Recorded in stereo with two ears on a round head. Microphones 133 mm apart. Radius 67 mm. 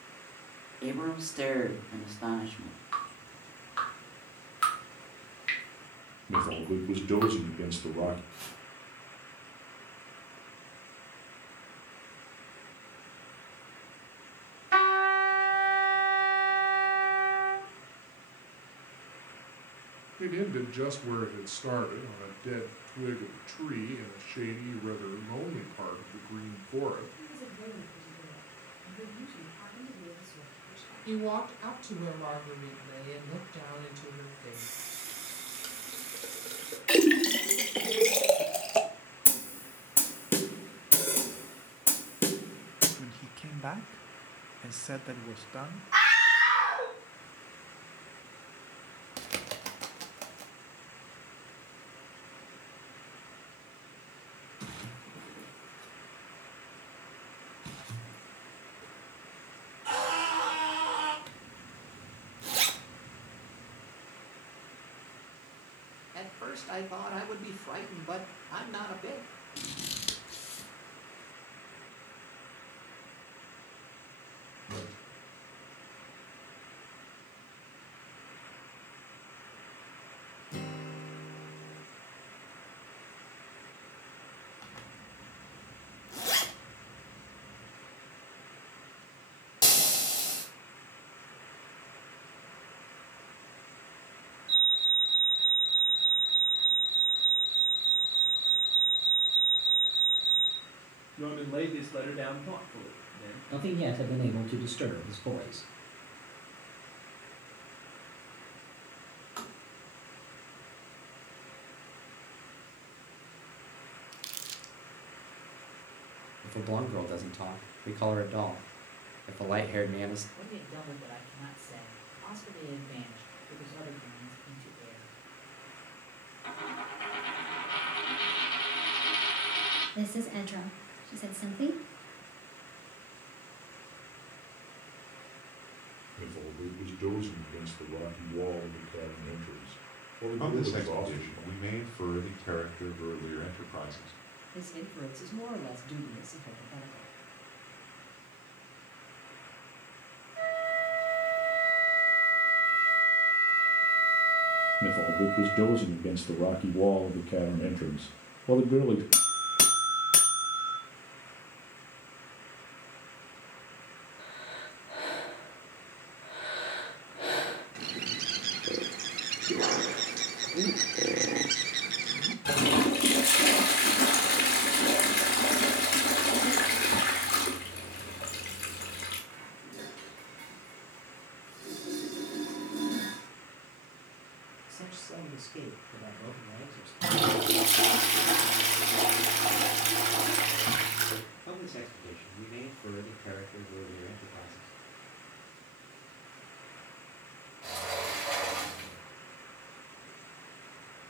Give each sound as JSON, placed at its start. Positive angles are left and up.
{"t": 0.8, "sound": "a man speaking", "side_deg": -5, "distance_m": 1.6}
{"t": 2.9, "sound": "dripping", "side_deg": 5, "distance_m": 1.9}
{"t": 6.3, "sound": "a man speaking", "side_deg": -40, "distance_m": 1.6}
{"t": 8.3, "sound": "chopping", "side_deg": -5, "distance_m": 2.5}
{"t": 14.7, "sound": "a trumpet", "side_deg": -65, "distance_m": 3.5}
{"t": 20.2, "sound": "a man speaking", "side_deg": -60, "distance_m": 1.3}
{"t": 27.2, "sound": "a woman speaking", "side_deg": 0, "distance_m": 2.5}
{"t": 31.1, "sound": "a woman speaking", "side_deg": -50, "distance_m": 2.5}
{"t": 34.5, "sound": "a running tap", "side_deg": -40, "distance_m": 1.0}
{"t": 36.9, "sound": "a splash", "side_deg": 10, "distance_m": 0.5}
{"t": 39.2, "sound": "a snare drum", "side_deg": 15, "distance_m": 0.5}
{"t": 43.0, "sound": "a man speaking", "side_deg": -5, "distance_m": 0.6}
{"t": 45.9, "sound": "a scream", "side_deg": -25, "distance_m": 3.0}
{"t": 49.2, "sound": "a bird", "side_deg": -50, "distance_m": 0.8}
{"t": 54.6, "sound": "a splash", "side_deg": -30, "distance_m": 1.2}
{"t": 59.9, "sound": "a scream", "side_deg": -40, "distance_m": 3.0}
{"t": 61.3, "sound": "a zipper", "side_deg": -40, "distance_m": 0.8}
{"t": 66.1, "sound": "a man speaking", "side_deg": -25, "distance_m": 1.3}
{"t": 69.6, "sound": "scissors", "side_deg": 40, "distance_m": 0.7}
{"t": 74.7, "sound": "a crack", "side_deg": -70, "distance_m": 3.0}
{"t": 80.5, "sound": "a guitar", "side_deg": 60, "distance_m": 0.6}
{"t": 84.6, "sound": "a zipper", "side_deg": 20, "distance_m": 0.8}
{"t": 89.6, "sound": "frying", "side_deg": 30, "distance_m": 1.5}
{"t": 94.5, "sound": "a fire alarm", "side_deg": -45, "distance_m": 3.0}
{"t": 101.2, "sound": "a man speaking", "side_deg": 10, "distance_m": 1.3}
{"t": 103.5, "sound": "a man speaking", "side_deg": -50, "distance_m": 1.2}
{"t": 109.4, "sound": "tapping", "side_deg": -10, "distance_m": 2.0}
{"t": 114.1, "sound": "crumpling", "side_deg": -60, "distance_m": 0.7}
{"t": 116.4, "sound": "a man speaking", "side_deg": -55, "distance_m": 1.1}
{"t": 120.3, "sound": "a man speaking", "side_deg": -20, "distance_m": 2.5}
{"t": 126.4, "sound": "a dropped coin", "side_deg": 30, "distance_m": 1.5}
{"t": 129.9, "sound": "a woman speaking", "side_deg": -60, "distance_m": 1.5}
{"t": 136.2, "sound": "a man speaking", "side_deg": -50, "distance_m": 2.0}
{"t": 140.4, "sound": "a man speaking", "side_deg": 35, "distance_m": 1.4}
{"t": 144.5, "sound": "a man speaking", "side_deg": 5, "distance_m": 1.4}
{"t": 150.4, "sound": "a flute", "side_deg": -55, "distance_m": 3.0}
{"t": 154.8, "sound": "a man speaking", "side_deg": 35, "distance_m": 0.7}
{"t": 159.1, "sound": "a buzzer", "side_deg": 55, "distance_m": 0.7}
{"t": 164.2, "sound": "breathing", "side_deg": 35, "distance_m": 1.0}
{"t": 167.8, "sound": "a bird", "side_deg": -60, "distance_m": 0.6}
{"t": 172.4, "sound": "a toilet flushing", "side_deg": 65, "distance_m": 1.2}
{"t": 179.3, "sound": "dishes clattering", "side_deg": -55, "distance_m": 1.6}
{"t": 184.7, "sound": "a man speaking", "side_deg": -55, "distance_m": 1.5}
{"t": 187.0, "sound": "a toilet flushing", "side_deg": -50, "distance_m": 0.9}
{"t": 191.5, "sound": "a man speaking", "side_deg": 40, "distance_m": 1.3}
{"t": 197.6, "sound": "a sliding door", "side_deg": -5, "distance_m": 2.5}